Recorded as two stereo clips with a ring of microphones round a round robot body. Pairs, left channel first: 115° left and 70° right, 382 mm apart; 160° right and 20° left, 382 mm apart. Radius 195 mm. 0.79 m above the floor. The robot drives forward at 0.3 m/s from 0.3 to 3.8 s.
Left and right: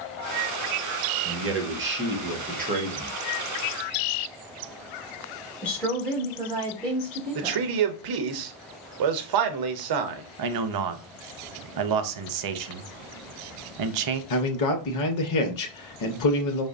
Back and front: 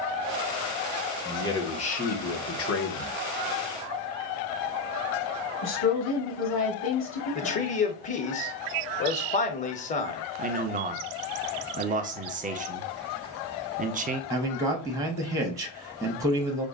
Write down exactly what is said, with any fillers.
And yet it was she who had betrayed him. I strolled in because I had things to do. The Treaty of Peace was finally signed. I know not. I lost sensation. And changed. Having got behind the hedge and putting the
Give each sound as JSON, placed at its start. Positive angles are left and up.
{"t": 1.2, "sound": "a man speaking", "azimuth_deg": -75, "distance_m": 0.8}
{"t": 5.6, "sound": "a woman speaking", "azimuth_deg": -165, "distance_m": 1.1}
{"t": 7.3, "sound": "a man speaking", "azimuth_deg": -90, "distance_m": 0.6}
{"t": 10.4, "sound": "a man speaking", "azimuth_deg": -45, "distance_m": 0.5}
{"t": 14.3, "sound": "a man speaking", "azimuth_deg": 100, "distance_m": 0.6}